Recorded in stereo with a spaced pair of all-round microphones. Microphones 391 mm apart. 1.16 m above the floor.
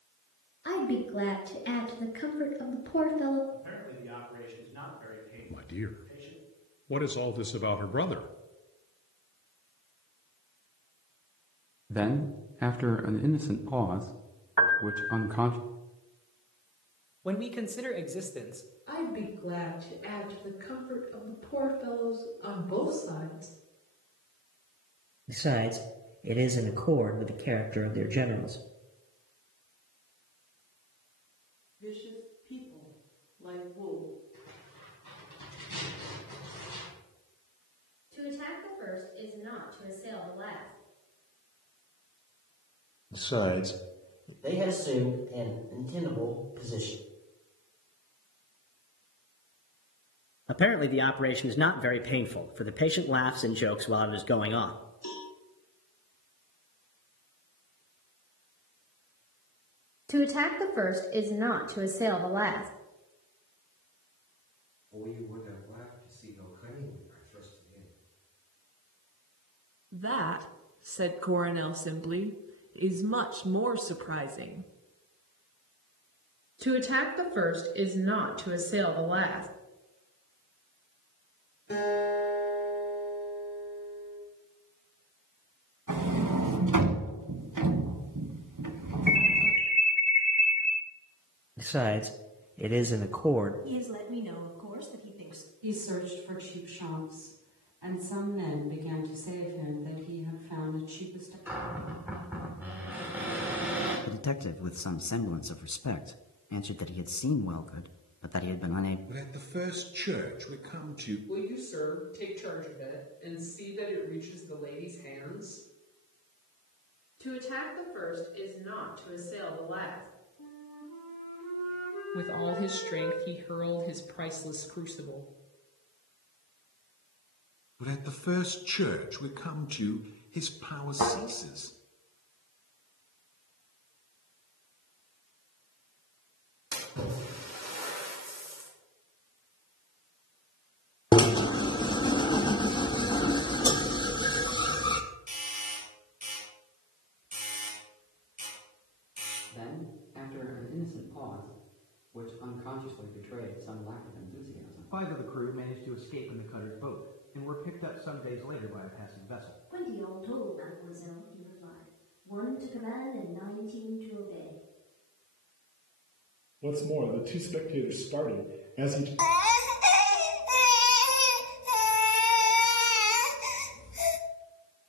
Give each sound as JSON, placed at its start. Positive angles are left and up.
{"t": 0.7, "sound": "a woman speaking", "side_deg": 25, "distance_m": 2.5}
{"t": 3.5, "sound": "a man speaking", "side_deg": -75, "distance_m": 4.5}
{"t": 5.4, "sound": "a man speaking", "side_deg": 30, "distance_m": 0.6}
{"t": 11.9, "sound": "a man speaking", "side_deg": -5, "distance_m": 1.0}
{"t": 14.6, "sound": "a piano", "side_deg": 65, "distance_m": 1.8}
{"t": 17.2, "sound": "a man speaking", "side_deg": 0, "distance_m": 1.3}
{"t": 18.9, "sound": "a woman speaking", "side_deg": 25, "distance_m": 3.5}
{"t": 25.3, "sound": "a man speaking", "side_deg": -25, "distance_m": 0.7}
{"t": 31.8, "sound": "a woman speaking", "side_deg": 35, "distance_m": 6.5}
{"t": 34.3, "sound": "tearing paper", "side_deg": 85, "distance_m": 5.5}
{"t": 38.1, "sound": "a woman speaking", "side_deg": -30, "distance_m": 4.5}
{"t": 43.1, "sound": "a man speaking", "side_deg": 10, "distance_m": 1.0}
{"t": 44.4, "sound": "a man speaking", "side_deg": -5, "distance_m": 4.5}
{"t": 50.5, "sound": "a man speaking", "side_deg": 30, "distance_m": 0.5}
{"t": 55.0, "sound": "a cowbell", "side_deg": 80, "distance_m": 1.7}
{"t": 60.1, "sound": "a woman speaking", "side_deg": -5, "distance_m": 1.1}
{"t": 64.9, "sound": "a man speaking", "side_deg": -20, "distance_m": 6.5}
{"t": 69.9, "sound": "a woman speaking", "side_deg": -35, "distance_m": 0.9}
{"t": 76.6, "sound": "a woman speaking", "side_deg": -30, "distance_m": 1.4}
{"t": 81.7, "sound": "a guitar", "side_deg": 25, "distance_m": 2.5}
{"t": 85.9, "sound": "a sliding door", "side_deg": -55, "distance_m": 1.0}
{"t": 89.1, "sound": "an alarm", "side_deg": 25, "distance_m": 2.0}
{"t": 91.6, "sound": "a man speaking", "side_deg": -5, "distance_m": 0.7}
{"t": 93.6, "sound": "a woman speaking", "side_deg": -60, "distance_m": 2.0}
{"t": 95.6, "sound": "a woman speaking", "side_deg": -90, "distance_m": 3.0}
{"t": 101.5, "sound": "a cupboard door", "side_deg": -5, "distance_m": 2.5}
{"t": 104.1, "sound": "a man speaking", "side_deg": 45, "distance_m": 0.6}
{"t": 109.1, "sound": "a man speaking", "side_deg": -25, "distance_m": 1.2}
{"t": 111.3, "sound": "a woman speaking", "side_deg": 25, "distance_m": 3.5}
{"t": 117.2, "sound": "a woman speaking", "side_deg": 35, "distance_m": 3.5}
{"t": 120.4, "sound": "a flute", "side_deg": 65, "distance_m": 3.0}
{"t": 122.1, "sound": "a woman speaking", "side_deg": 25, "distance_m": 1.2}
{"t": 127.8, "sound": "a man speaking", "side_deg": 45, "distance_m": 0.8}
{"t": 131.0, "sound": "a thud", "side_deg": -60, "distance_m": 3.0}
{"t": 136.7, "sound": "a splash", "side_deg": -40, "distance_m": 3.5}
{"t": 141.1, "sound": "a drill", "side_deg": 10, "distance_m": 0.7}
{"t": 145.3, "sound": "a doorbell", "side_deg": -20, "distance_m": 6.5}
{"t": 149.5, "sound": "a man speaking", "side_deg": 15, "distance_m": 6.0}
{"t": 154.9, "sound": "a man speaking", "side_deg": 55, "distance_m": 1.1}
{"t": 159.7, "sound": "a woman speaking", "side_deg": 65, "distance_m": 2.5}
{"t": 166.6, "sound": "a man speaking", "side_deg": -20, "distance_m": 1.7}
{"t": 169.2, "sound": "a baby crying", "side_deg": 50, "distance_m": 0.7}